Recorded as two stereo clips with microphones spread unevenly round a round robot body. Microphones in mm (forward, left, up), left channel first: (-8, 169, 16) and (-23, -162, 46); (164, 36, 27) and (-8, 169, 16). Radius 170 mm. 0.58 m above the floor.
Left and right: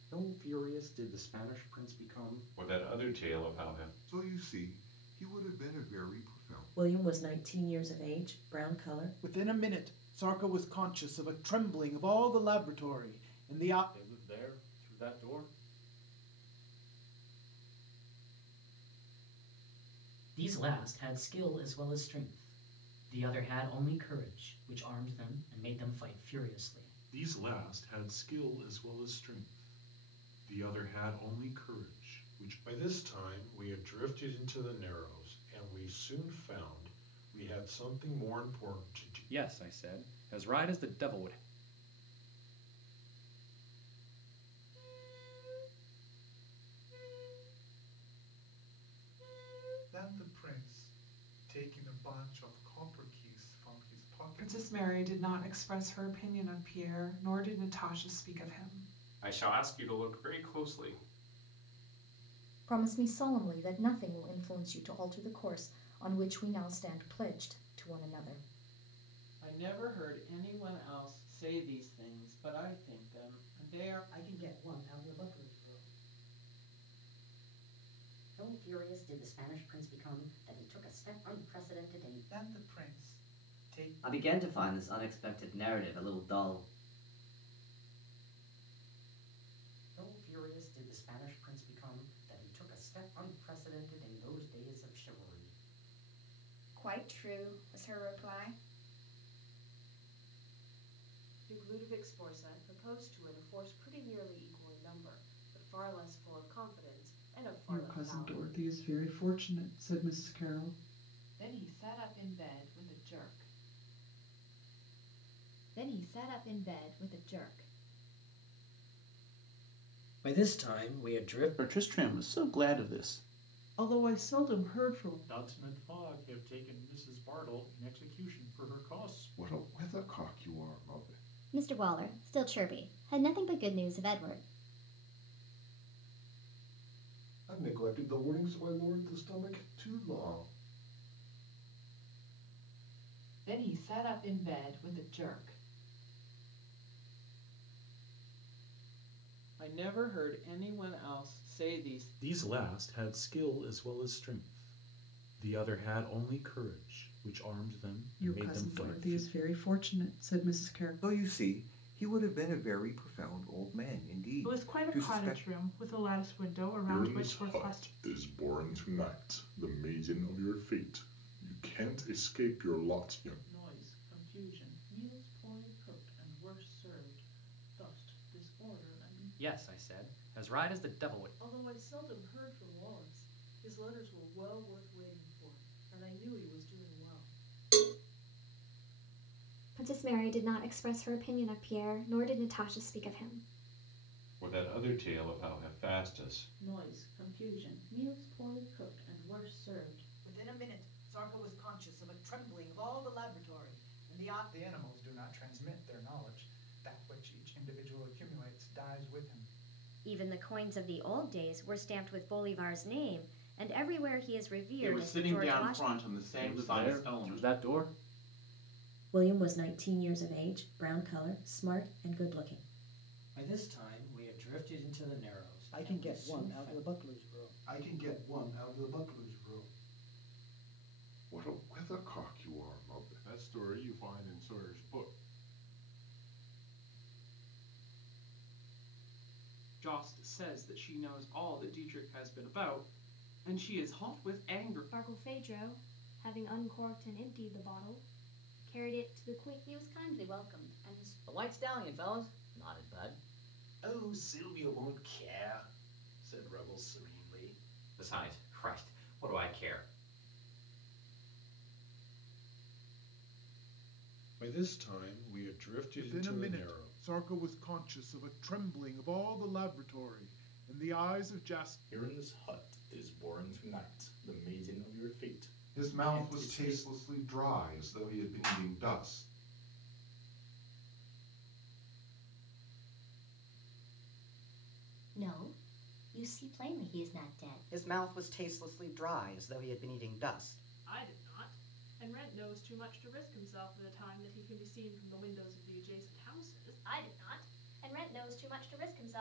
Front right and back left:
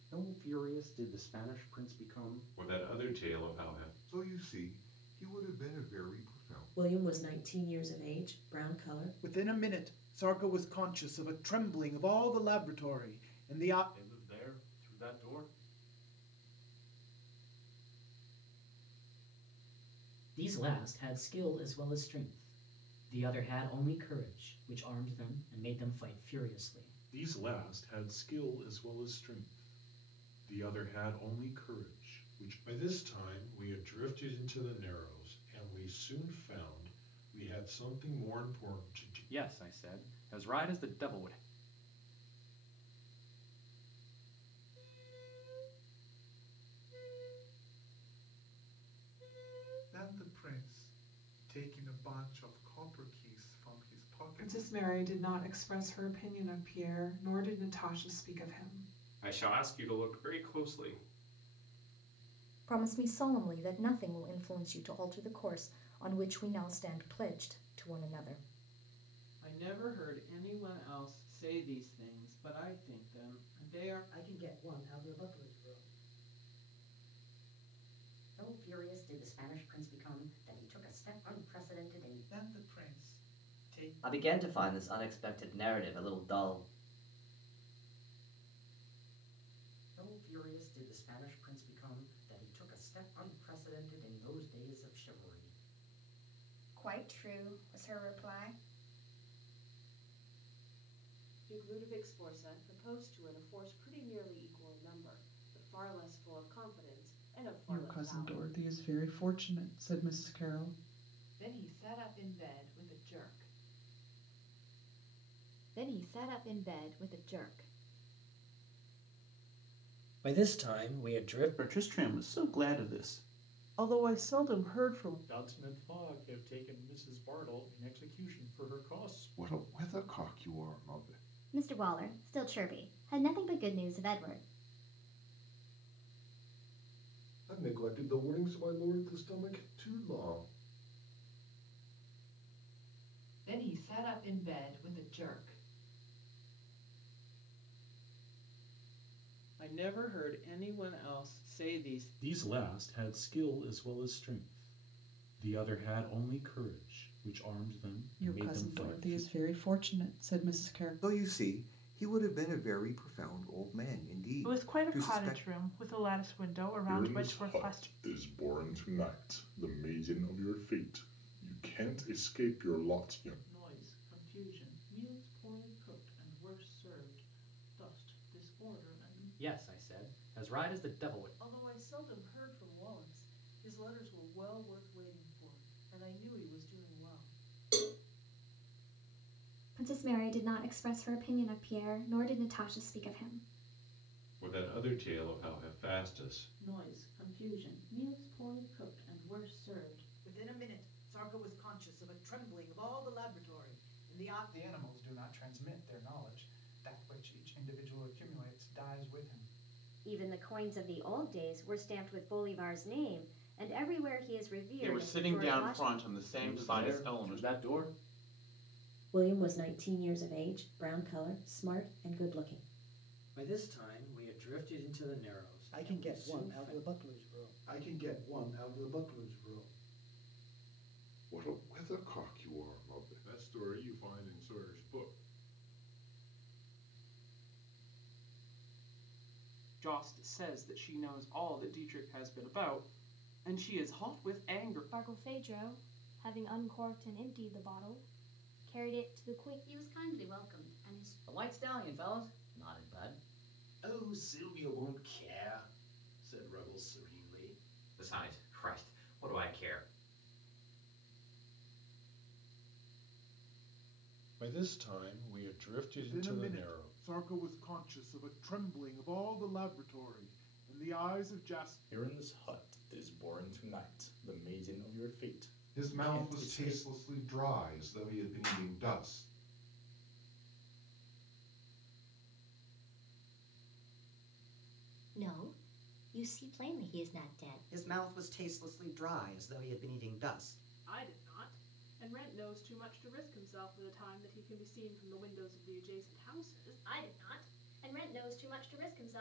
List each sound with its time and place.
0.1 s a man speaking: 160° left, 0.9 m; by 2.5 s 70° right, 1.7 m
2.6 s a man speaking: 70° right, 2.5 m
4.1 s a man speaking: 115° right, 1.3 m
6.8 s a woman speaking: straight ahead, 1.6 m
9.2 s a man speaking: 20° right, 0.8 m
13.9 s a man speaking: 65° right, 2.5 m
20.4 s a man speaking: 45° right, 4 m
27.1 s a man speaking: 65° right, 1.6 m
32.6 s a man speaking: 60° right, 3.5 m
39.3 s a man speaking: 115° right, 0.6 m
44.8 s a squeak: 75° right, 1.9 m
49.9 s a man speaking: 55° right, 3 m
54.4 s a woman speaking: 75° right, 3 m
59.2 s a man speaking: 45° right, 4 m
62.7 s a woman speaking: 35° left, 1.1 m
69.4 s a woman speaking: 80° right, 3.5 m
74.1 s a man speaking: 55° right, 4 m
78.4 s a man speaking: 45° right, 3.5 m
82.3 s a man speaking: 35° right, 2.5 m
84.0 s a man speaking: 30° left, 1.4 m
90.0 s a man speaking: 40° right, 3 m
96.8 s a woman speaking: 165° right, 1.2 m
101.5 s a woman speaking: 90° right, 1.4 m
107.7 s a woman speaking: 30° left, 1.4 m
111.4 s a woman speaking: 65° right, 3 m
115.8 s a woman speaking: 70° left, 0.6 m
120.2 s a man speaking: 105° left, 0.7 m
121.6 s a man speaking: 165° right, 0.7 m
123.8 s a woman speaking: 80° left, 0.8 m
125.3 s a man speaking: 40° right, 2 m
129.4 s a man speaking: 55° left, 1.1 m
131.5 s a woman speaking: 155° right, 0.6 m
137.5 s a man speaking: 65° right, 3.5 m
143.5 s a woman speaking: 50° right, 4 m
149.6 s a woman speaking: 20° right, 0.8 m
152.2 s a man speaking: 175° right, 0.9 m
158.2 s a woman speaking: 100° left, 0.7 m
161.0 s a man speaking: 25° left, 0.7 m
164.4 s a woman speaking: 45° left, 1.2 m
166.9 s a man speaking: 70° right, 1.2 m
173.5 s a woman speaking: 35° right, 3 m
179.4 s a man speaking: 120° right, 0.9 m
181.4 s a woman speaking: 30° right, 2 m
187.7 s a cowbell: 150° right, 0.7 m
189.8 s a woman speaking: 175° right, 0.9 m
194.4 s a man speaking: 80° right, 3 m
196.6 s a woman speaking: 80° right, 3 m
200.2 s a man speaking: 65° right, 2 m
204.5 s a man speaking: 25° right, 2.5 m
210.1 s a woman speaking: 135° right, 0.7 m
214.8 s a woman speaking: 25° left, 1.5 m
216.4 s a man speaking: 75° right, 0.7 m
219.1 s a woman speaking: 120° right, 0.8 m
223.3 s a man speaking: 75° right, 3 m
225.7 s a man speaking: 135° left, 0.6 m
227.7 s a man speaking: 70° right, 4 m
231.3 s a man speaking: 5° left, 1.6 m
233.2 s a man speaking: 70° right, 3 m
239.8 s a woman speaking: 40° left, 1.5 m
244.9 s a woman speaking: 105° left, 0.9 m
249.7 s a woman speaking: 40° right, 2.5 m
251.3 s a man speaking: 170° right, 1.0 m
253.8 s a man speaking: 55° right, 3 m
258.0 s a man speaking: 45° right, 3.5 m
264.4 s a man speaking: 95° left, 0.7 m
266.0 s a man speaking: 110° right, 0.6 m
271.9 s a man speaking: 20° left, 1.8 m
275.8 s a man speaking: 30° right, 3 m
278.4 s a clap: 70° right, 3 m
285.1 s a woman speaking: 20° left, 1.2 m
287.7 s a man speaking: 170° left, 0.9 m
290.9 s a woman speaking: 75° right, 4 m
296.9 s a woman speaking: 75° right, 2.5 m